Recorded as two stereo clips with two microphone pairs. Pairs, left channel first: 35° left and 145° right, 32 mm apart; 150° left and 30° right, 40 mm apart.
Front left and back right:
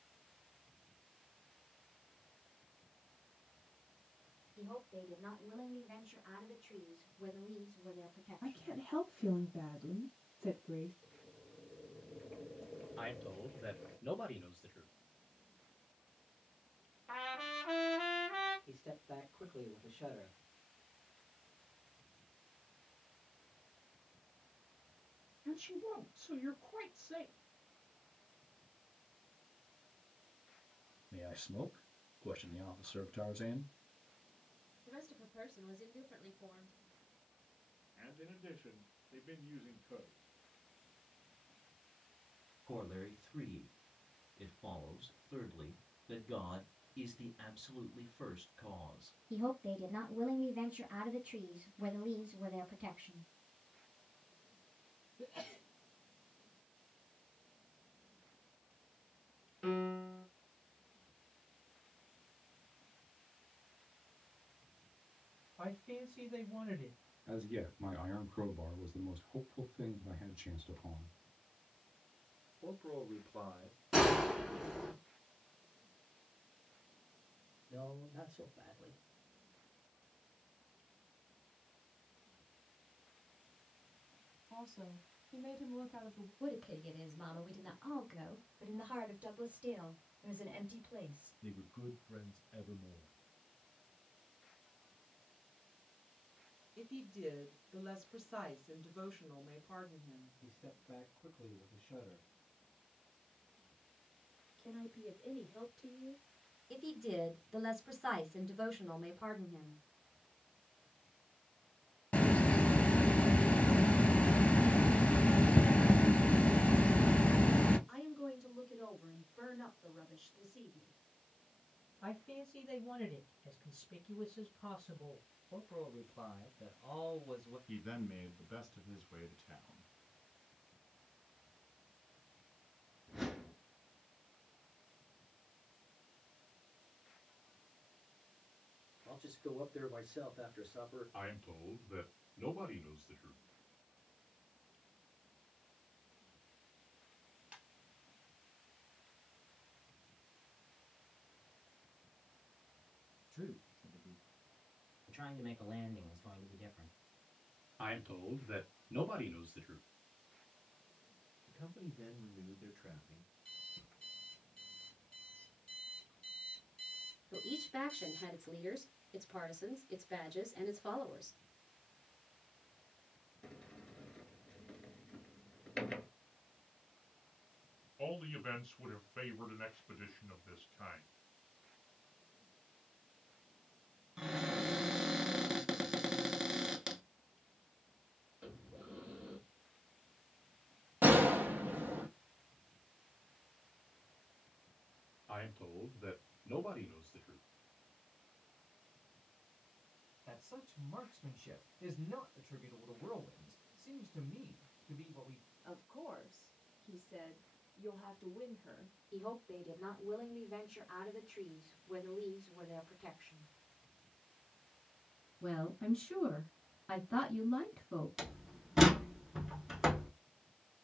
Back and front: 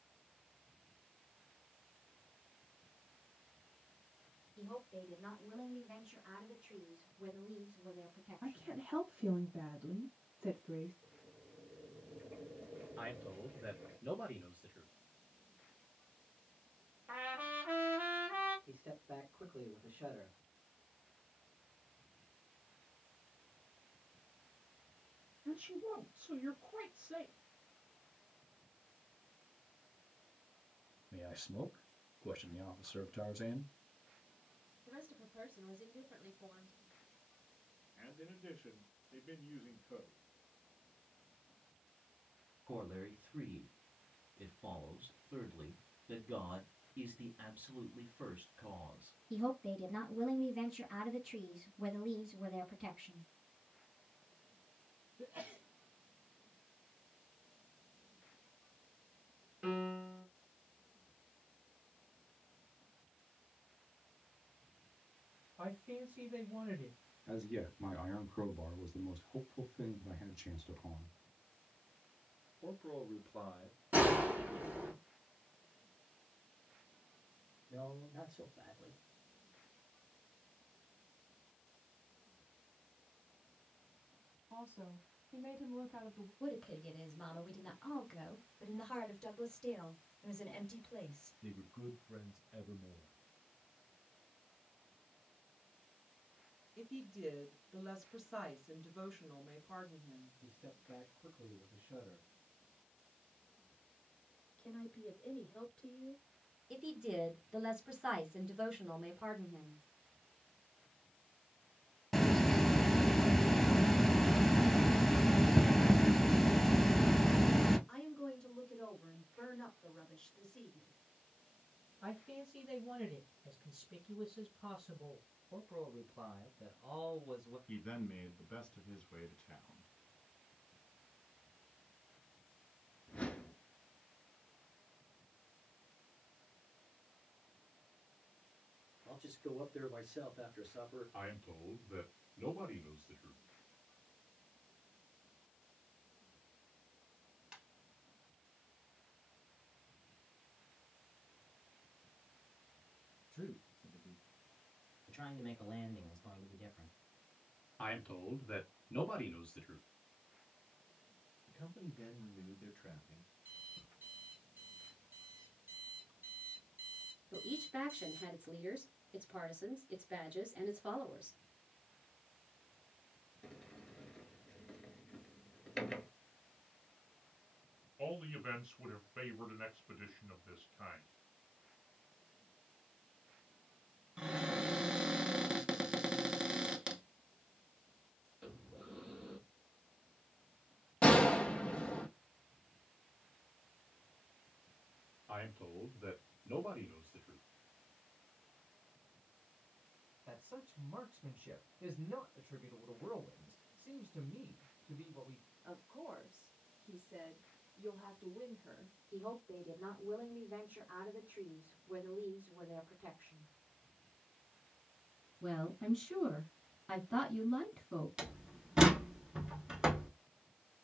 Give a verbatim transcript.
He hoped they did not willingly venture out of the trees where the leaves were their protection. I can't help feeling badly, said Grace. I am told that nobody knows the truth. He stepped back quickly with a shudder. And she won't, so you're quite safe. May I smoke? Questioned the officer of Tarzan. The rest of her person was indifferently formed. And in addition, they've been using code. Corollary three. It follows, thirdly, that God is the absolutely first cause. He hoped they did not willingly venture out of the trees where the leaves were their protection. I fancy they wanted it. As yet, my iron crowbar was the most hopeful thing that I had a chance to pawn. Corporal replied, No, not so badly. Also, he made him look out of the... What a pity it is, Mama, we did not all go. But in the heart of Douglas Dale, there was an empty place. They were good friends evermore. If he did, the less precise and devotional may pardon him. He stepped back quickly with a shudder. Can I be of any help to you? If he did, the less precise and devotional may pardon him. I am going to look it over and burn up the rubbish this evening. I fancy they wanted it as conspicuous as possible. Corporal replied that all was what... He then made the best of his way to town. I'll just go up there myself after supper. I am told that nobody knows the truth. True, said the Duke. But trying to make a landing is going to be different. I am told that nobody knows the truth. The company then renewed their trapping. Though each faction had its leaders, its partisans, its badges, and its followers. All the events would have favored an expedition of this kind. I am told that nobody knows the truth. That such marksmanship is not attributable to whirlwinds seems to me to be what we... Of course, he said, you'll have to win her. He hoped they did not willingly venture out of the trees where the leaves were their protection. Well, I'm sure. I thought you liked folk.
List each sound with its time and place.
4.6 s a woman speaking: 140° right, 1.8 m; by 8.7 s 20° right, 2.5 m
8.4 s a woman speaking: 30° right, 2.0 m
11.0 s boiling: 55° right, 2.5 m
13.0 s a man speaking: 15° right, 2 m
17.1 s a trumpet: 60° right, 0.9 m
18.7 s a man speaking: 55° right, 2.5 m
25.4 s a woman speaking: 60° right, 1.9 m
31.1 s a man speaking: 50° left, 1.1 m
34.9 s a woman speaking: 25° right, 2.5 m
38.0 s a man speaking: 110° right, 1.3 m
42.7 s a man speaking: 60° right, 3 m
49.3 s a woman speaking: 95° right, 1.9 m
55.2 s a sneeze: 20° right, 2 m
59.6 s a piano: 55° right, 1.4 m
65.6 s a man speaking: 65° right, 2.5 m
67.3 s a man speaking: 100° right, 2 m
72.6 s a man speaking: 140° right, 1.2 m
73.9 s a gunshot: 65° right, 2.5 m
77.7 s a man speaking: 80° right, 1.8 m
84.5 s a woman speaking: 50° right, 2.5 m
86.4 s a woman speaking: 115° left, 1.1 m
88.6 s a woman speaking: 140° right, 1.6 m
91.4 s a man speaking: 15° left, 1.1 m
96.8 s a woman speaking: 90° right, 1.2 m
100.4 s a man speaking: 25° right, 3 m
104.6 s a woman speaking: 135° left, 1.2 m
106.7 s a woman speaking: 60° right, 1.3 m
112.1 s a hiss: 65° left, 0.6 m
117.9 s a woman speaking: 125° left, 1.2 m
122.0 s a man speaking: 10° left, 1.3 m
125.5 s a man speaking: 10° left, 1.4 m
127.7 s a man speaking: 120° left, 1.5 m
133.1 s a whoosh: 135° left, 0.5 m
139.1 s a man speaking: 85° right, 1.7 m
141.1 s a man speaking: 65° right, 2 m
147.5 s a ringtone: 95° right, 1.6 m
153.3 s a man speaking: 120° left, 1.7 m
155.1 s a man speaking: 160° right, 1.9 m
157.8 s a man speaking: 160° right, 1.5 m
161.5 s a man speaking: 170° left, 1.5 m
163.4 s an alarm clock: 25° right, 1.6 m
167.3 s a woman speaking: 60° right, 1.5 m
173.4 s a sliding door: 85° left, 0.7 m
178.0 s a man speaking: straight ahead, 1.2 m
184.2 s a cupboard door: 75° right, 0.6 m
188.4 s breathing: 100° right, 1.4 m
191.0 s a gunshot: 150° right, 0.5 m
195.3 s a man speaking: 30° right, 2.5 m
200.3 s a man speaking: 70° right, 2 m
205.6 s a woman speaking: 40° right, 1.5 m
209.1 s a woman speaking: 50° right, 2.5 m
215.4 s a woman speaking: 75° left, 1.2 m
218.2 s a door slam: 75° right, 0.8 m